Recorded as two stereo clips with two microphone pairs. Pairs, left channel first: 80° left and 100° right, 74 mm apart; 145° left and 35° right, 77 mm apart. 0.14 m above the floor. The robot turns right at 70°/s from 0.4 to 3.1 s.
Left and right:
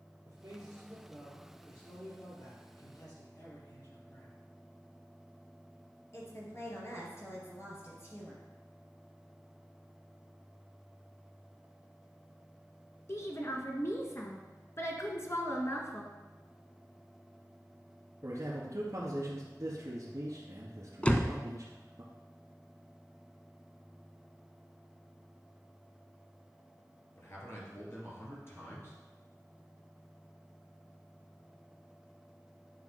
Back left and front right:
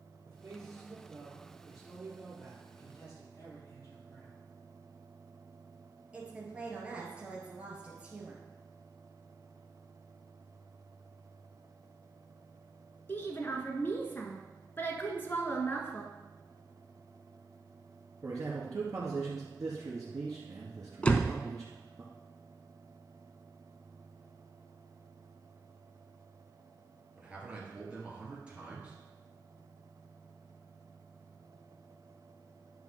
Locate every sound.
0.2 s a man speaking: 90° right, 4.5 m; by 4.3 s 100° left, 4.5 m
6.1 s a woman speaking: 35° left, 2.5 m
13.1 s a woman speaking: 95° left, 1.6 m
18.2 s a man speaking: 60° right, 2.5 m
21.0 s a door slam: 110° left, 0.7 m
27.2 s a man speaking: 35° left, 3 m